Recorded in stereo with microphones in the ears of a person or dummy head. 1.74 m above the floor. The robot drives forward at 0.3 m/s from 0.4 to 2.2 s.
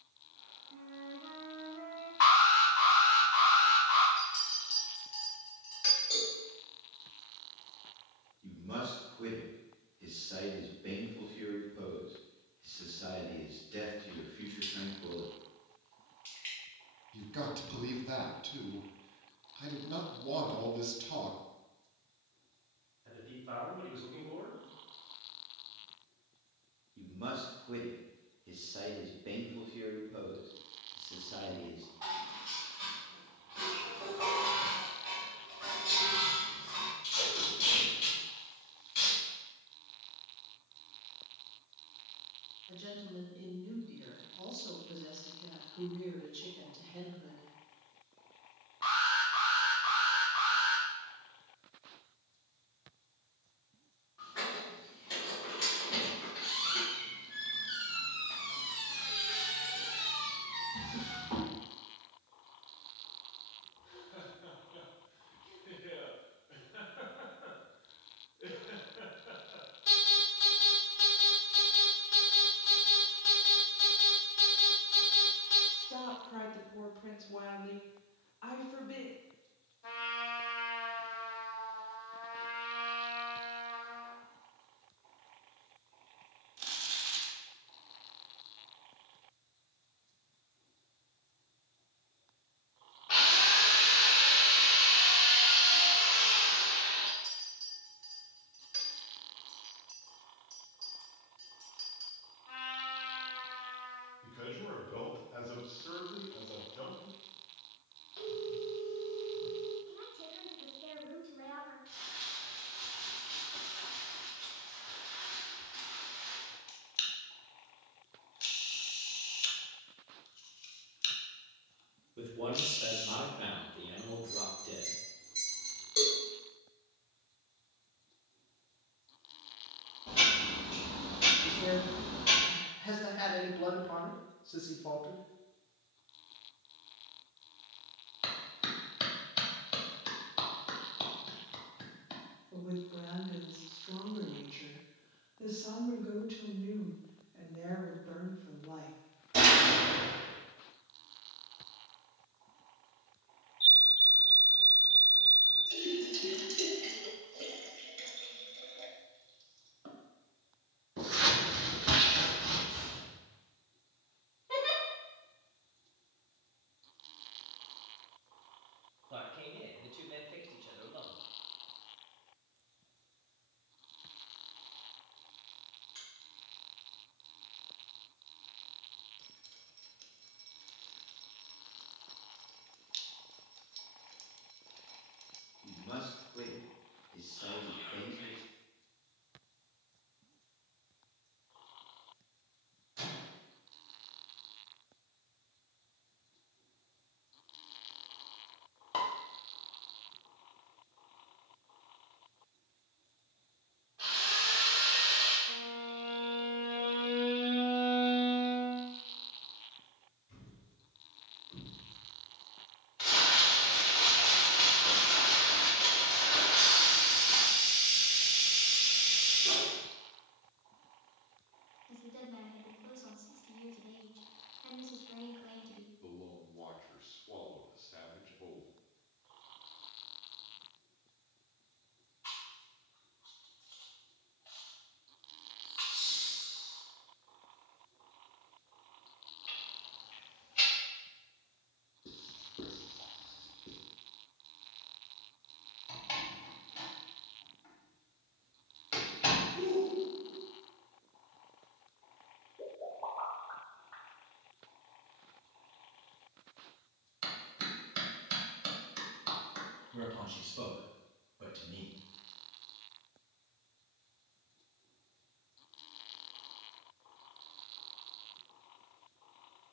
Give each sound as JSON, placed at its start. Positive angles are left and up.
{"t": 0.7, "sound": "a flute", "side_deg": -45, "distance_m": 0.5}
{"t": 2.2, "sound": "an alarm", "side_deg": 65, "distance_m": 1.9}
{"t": 4.2, "sound": "a clink", "side_deg": 45, "distance_m": 1.2}
{"t": 6.1, "sound": "a cowbell", "side_deg": 35, "distance_m": 1.6}
{"t": 8.4, "sound": "a man speaking", "side_deg": -25, "distance_m": 1.4}
{"t": 14.6, "sound": "a crack", "side_deg": 10, "distance_m": 0.9}
{"t": 17.1, "sound": "a man speaking", "side_deg": -70, "distance_m": 0.8}
{"t": 23.1, "sound": "a man speaking", "side_deg": -35, "distance_m": 1.7}
{"t": 27.0, "sound": "a man speaking", "side_deg": -40, "distance_m": 0.5}
{"t": 32.0, "sound": "dishes clattering", "side_deg": -15, "distance_m": 1.6}
{"t": 37.0, "sound": "tape being pulled", "side_deg": 60, "distance_m": 1.3}
{"t": 42.7, "sound": "a woman speaking", "side_deg": -55, "distance_m": 1.2}
{"t": 48.8, "sound": "an alarm", "side_deg": 20, "distance_m": 0.5}
{"t": 54.2, "sound": "a squeak", "side_deg": 25, "distance_m": 1.0}
{"t": 60.7, "sound": "a drawer", "side_deg": -30, "distance_m": 1.9}
{"t": 63.8, "sound": "laughter", "side_deg": 60, "distance_m": 1.3}
{"t": 69.9, "sound": "an alarm", "side_deg": 55, "distance_m": 1.9}
{"t": 75.8, "sound": "a woman speaking", "side_deg": 75, "distance_m": 1.1}
{"t": 79.8, "sound": "a trumpet", "side_deg": 60, "distance_m": 0.7}
{"t": 86.6, "sound": "crumpling", "side_deg": -85, "distance_m": 0.5}
{"t": 93.1, "sound": "a drill", "side_deg": 40, "distance_m": 0.7}
{"t": 97.1, "sound": "a clink", "side_deg": -40, "distance_m": 1.0}
{"t": 102.5, "sound": "a trumpet", "side_deg": 45, "distance_m": 1.6}
{"t": 104.2, "sound": "a man speaking", "side_deg": 25, "distance_m": 1.3}
{"t": 108.2, "sound": "a phone ringing", "side_deg": 55, "distance_m": 1.2}
{"t": 109.9, "sound": "a woman speaking", "side_deg": -40, "distance_m": 1.0}
{"t": 111.8, "sound": "crumpling", "side_deg": 0, "distance_m": 1.4}
{"t": 116.7, "sound": "a camera shutter", "side_deg": 50, "distance_m": 0.6}
{"t": 122.2, "sound": "a man speaking", "side_deg": -45, "distance_m": 1.0}
{"t": 124.0, "sound": "a bell", "side_deg": -25, "distance_m": 0.7}
{"t": 126.0, "sound": "a cowbell", "side_deg": 60, "distance_m": 0.7}
{"t": 130.1, "sound": "ticking", "side_deg": 35, "distance_m": 1.6}
{"t": 131.4, "sound": "a man speaking", "side_deg": 25, "distance_m": 0.5}
{"t": 138.2, "sound": "a clap", "side_deg": 30, "distance_m": 0.6}
{"t": 142.5, "sound": "a woman speaking", "side_deg": -15, "distance_m": 0.7}
{"t": 149.3, "sound": "a door slam", "side_deg": -45, "distance_m": 1.9}
{"t": 153.6, "sound": "a fire alarm", "side_deg": 50, "distance_m": 1.7}
{"t": 155.7, "sound": "a splash", "side_deg": -75, "distance_m": 0.8}
{"t": 161.0, "sound": "scissors", "side_deg": -70, "distance_m": 1.7}
{"t": 162.7, "sound": "a gunshot", "side_deg": -15, "distance_m": 0.9}
{"t": 164.5, "sound": "a giggle", "side_deg": 30, "distance_m": 1.0}
{"t": 169.1, "sound": "a man speaking", "side_deg": -40, "distance_m": 0.5}
{"t": 175.9, "sound": "a finger snap", "side_deg": 35, "distance_m": 0.9}
{"t": 179.2, "sound": "dripping", "side_deg": -60, "distance_m": 0.5}
{"t": 185.6, "sound": "a man speaking", "side_deg": 65, "distance_m": 1.5}
{"t": 187.4, "sound": "whispering", "side_deg": 45, "distance_m": 0.7}
{"t": 193.0, "sound": "a microwave", "side_deg": -70, "distance_m": 1.6}
{"t": 198.9, "sound": "a pop", "side_deg": 35, "distance_m": 0.5}
{"t": 204.0, "sound": "a drill", "side_deg": -25, "distance_m": 1.8}
{"t": 205.5, "sound": "a violin", "side_deg": -50, "distance_m": 0.7}
{"t": 210.3, "sound": "a thud", "side_deg": 55, "distance_m": 1.7}
{"t": 213.0, "sound": "crumpling", "side_deg": 30, "distance_m": 1.0}
{"t": 216.4, "sound": "a hiss", "side_deg": -45, "distance_m": 0.8}
{"t": 221.9, "sound": "a woman speaking", "side_deg": -70, "distance_m": 0.9}
{"t": 226.0, "sound": "a man speaking", "side_deg": 55, "distance_m": 0.7}
{"t": 232.2, "sound": "chewing", "side_deg": 10, "distance_m": 0.5}
{"t": 235.6, "sound": "laughter", "side_deg": 35, "distance_m": 1.3}
{"t": 239.5, "sound": "ticking", "side_deg": 55, "distance_m": 1.8}
{"t": 242.1, "sound": "writing", "side_deg": 65, "distance_m": 0.9}
{"t": 245.9, "sound": "a door slam", "side_deg": 35, "distance_m": 0.8}
{"t": 249.6, "sound": "a shout", "side_deg": -45, "distance_m": 0.8}
{"t": 252.6, "sound": "a pop", "side_deg": 10, "distance_m": 1.1}
{"t": 257.2, "sound": "a clap", "side_deg": -70, "distance_m": 0.9}
{"t": 259.9, "sound": "a man speaking", "side_deg": -70, "distance_m": 1.5}